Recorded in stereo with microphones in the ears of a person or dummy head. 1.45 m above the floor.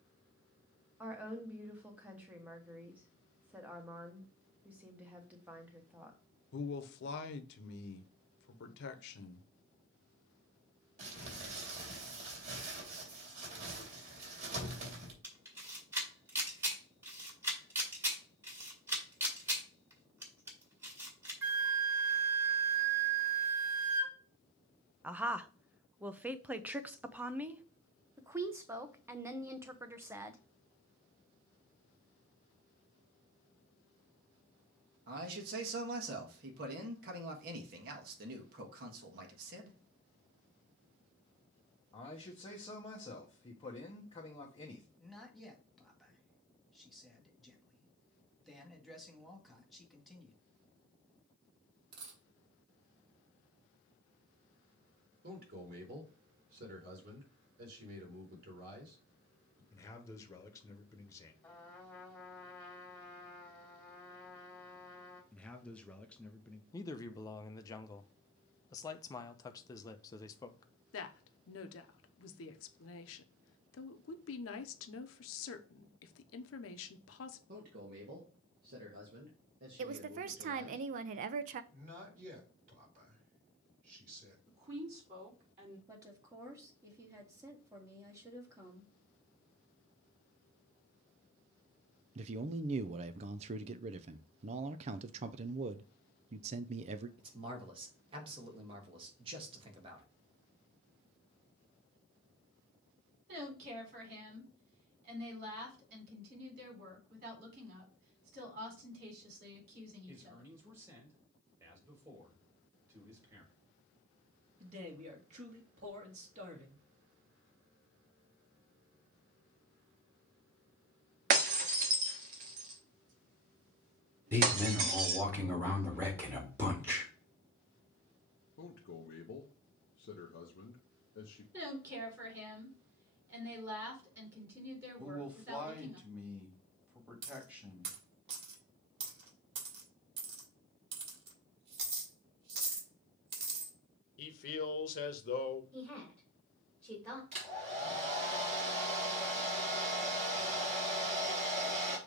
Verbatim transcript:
"Our own beautiful country, Marguerite," said Armand, who seemed to have divined her thought. "Who will fly to me for protection?" Aha! Will fate play tricks upon me? The queen spoke, and then the interpreter said, "I should say so myself," he put in, cutting off anything else the new proconsul might have said. "I should say so myself," he put in, cutting off anything. "Not yet, Papa," she said gently. Then, addressing Walcott, she continued, "Don't go, Mabel," said her husband, as she made a movement to rise. "And have those relics never been examined? And have those relics never been... Neither of you belong in the jungle." A slight smile touched his lips as they spoke. That, no doubt, was the explanation, though it would be nice to know for certain if the information possible... "Don't go, Mabel," said her husband, as she It was the first time anyone had ever tried... "Not yet, Papa," she said. The queen spoke, and... "But of course, if you had sent for me, I should have come. And if you only knew what I have gone through to get rid of him, and all on account of Trumpet and Wood, you'd send me every... It's marvelous, absolutely marvelous, just to think about." "I don't care for him." And they laughed and continued their work without looking up, still ostentatiously accusing each other. His earnings were sent, as before, to his parent. "Today we are truly poor and starving." "These men are all walking around the wreck in a bunch." "Don't go, Mabel," said her husband, as she... "I don't care for him." And they laughed and continued their work without looking up. "Who will fly to me for protection?" He feels as though... He had. She thought...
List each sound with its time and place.
1.0 s a woman speaking: 10° right (ahead or behind), 1.4 m
6.5 s a man speaking: 65° left (ahead or behind), 1.1 m
11.0 s crumpling: 45° right (ahead or behind), 2.5 m
15.2 s a camera shutter: 15° right (ahead or behind), 2 m
21.4 s a flute: 15° right (ahead or behind), 0.8 m
25.0 s a woman speaking: 10° right (ahead or behind), 0.6 m
28.2 s a woman speaking: 15° right (ahead or behind), 0.9 m
35.1 s a man speaking: 55° right (ahead or behind), 1.6 m
41.9 s a man speaking: 25° left (ahead or behind), 1.1 m
45.0 s a man speaking: centre (ahead or behind), 2.0 m
51.9 s a dropped coin: 35° right (ahead or behind), 2 m
55.2 s a man speaking: 55° right (ahead or behind), 4 m
59.7 s a man speaking: 15° left (ahead or behind), 1.3 m
61.4 s a trumpet: 5° left (ahead or behind), 1.9 m
65.3 s a man speaking: 5° left (ahead or behind), 0.7 m
66.7 s a man speaking: 20° left (ahead or behind), 0.7 m
70.9 s a woman speaking: 70° left (ahead or behind), 1.0 m
77.5 s a man speaking: 55° right (ahead or behind), 1.8 m
79.8 s a woman speaking: 50° right (ahead or behind), 0.6 m
81.7 s a man speaking: 50° right (ahead or behind), 4.5 m
84.5 s a woman speaking: 40° right (ahead or behind), 4.5 m
85.9 s a woman speaking: 20° right (ahead or behind), 1.9 m
92.2 s a man speaking: 40° right (ahead or behind), 0.5 m
97.2 s a man speaking: 30° right (ahead or behind), 1.9 m
103.3 s a woman speaking: 55° right (ahead or behind), 3.5 m
110.1 s a man speaking: 20° right (ahead or behind), 4.5 m
114.6 s a man speaking: 45° right (ahead or behind), 3 m
121.3 s breaking glass: 40° right (ahead or behind), 1.0 m
124.3 s a man speaking: 15° right (ahead or behind), 2 m
128.6 s a man speaking: 65° left (ahead or behind), 1.0 m
131.5 s a woman speaking: 20° right (ahead or behind), 4 m
135.0 s a man speaking: 5° right (ahead or behind), 2 m
137.2 s a dropped coin: 60° right (ahead or behind), 2 m
144.2 s a man speaking: 50° left (ahead or behind), 1.1 m
145.7 s a woman speaking: 20° right (ahead or behind), 2.5 m
147.3 s a hair dryer: 40° right (ahead or behind), 4 m